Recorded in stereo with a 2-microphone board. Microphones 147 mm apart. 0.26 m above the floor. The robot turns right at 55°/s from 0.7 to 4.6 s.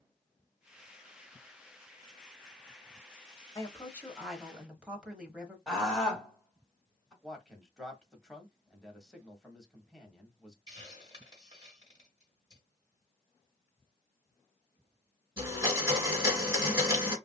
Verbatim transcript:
I approach your idol and the properly reverent... Ah! Watkins dropped the trunk and at a signal from his companion was...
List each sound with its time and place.
3.5 s a woman speaking: 135° left, 1.0 m; by 5.6 s 165° right, 1.0 m
5.7 s a scream: 5° right (ahead or behind), 1.9 m
7.2 s a man speaking: centre (ahead or behind), 1.1 m
10.7 s a hiss: 30° right (ahead or behind), 2 m
15.4 s a blender: 20° right (ahead or behind), 2.0 m